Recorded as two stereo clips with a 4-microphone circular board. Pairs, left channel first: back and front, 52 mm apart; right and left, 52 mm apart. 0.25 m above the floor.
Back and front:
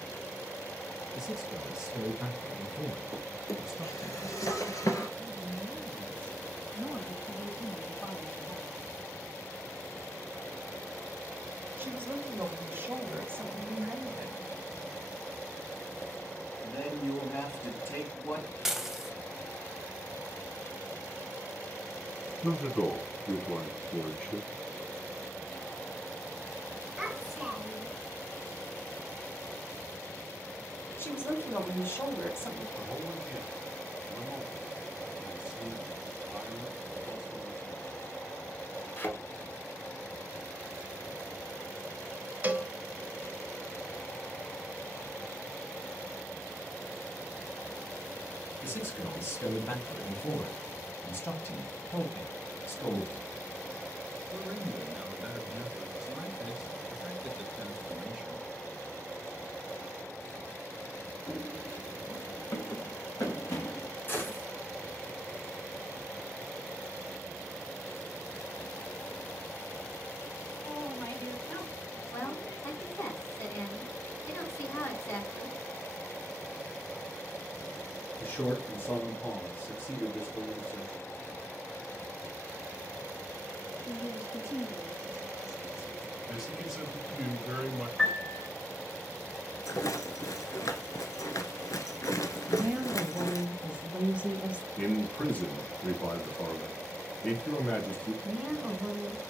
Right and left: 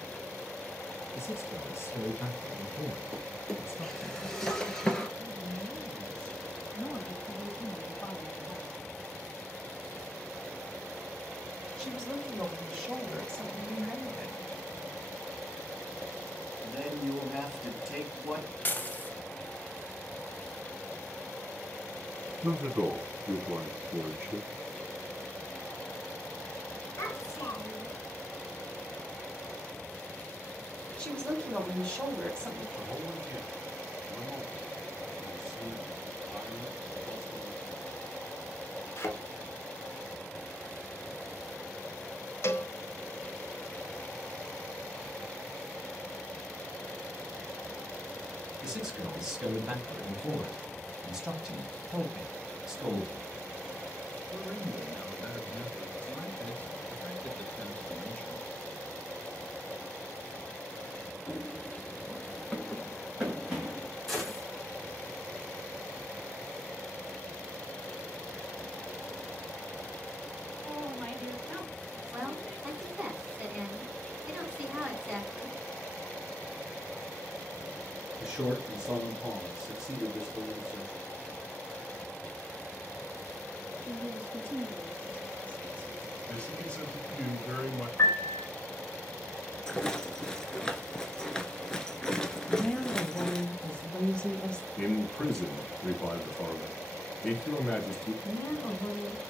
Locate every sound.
1.1 s a man speaking: 80° right, 2 m
3.1 s a drawer: 170° right, 1.1 m
5.2 s a woman speaking: 125° left, 1.8 m
6.7 s a woman speaking: 135° right, 2.0 m
11.8 s a woman speaking: 15° right, 1.6 m
16.6 s a man speaking: 165° left, 2 m
18.6 s dishes clattering: 80° right, 0.7 m
22.4 s a man speaking: 130° left, 1.9 m
27.0 s a child speaking: 90° right, 1.9 m
31.0 s a woman speaking: 160° right, 1.9 m
32.8 s a man speaking: 65° left, 1.2 m
39.0 s a thud: 130° right, 1.4 m
42.4 s a cowbell: 55° right, 0.6 m
48.6 s a man speaking: 160° left, 1.7 m
54.3 s a man speaking: 70° right, 1.1 m
61.3 s running footsteps: 135° right, 1.3 m; by 63.9 s 160° left, 2 m
64.1 s a gunshot: straight behind, 1.7 m
70.6 s a woman speaking: 175° left, 3 m
72.1 s a woman speaking: 155° left, 3 m
78.2 s a man speaking: 155° left, 1.5 m
83.8 s a woman speaking: 145° left, 4 m
86.3 s a man speaking: 75° right, 1.5 m
88.0 s a piano: 115° right, 1.7 m
89.7 s a rattle: 170° right, 0.6 m
92.5 s a woman speaking: 40° right, 1.0 m
94.8 s a man speaking: 165° right, 1.3 m
98.2 s a woman speaking: 80° right, 1.7 m